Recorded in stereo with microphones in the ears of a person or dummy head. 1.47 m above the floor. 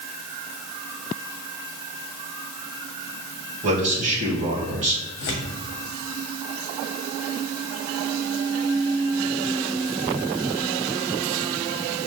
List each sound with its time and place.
3.6 s a man speaking: 35° right (ahead or behind), 2 m
5.2 s tearing paper: 60° left (ahead or behind), 1.4 m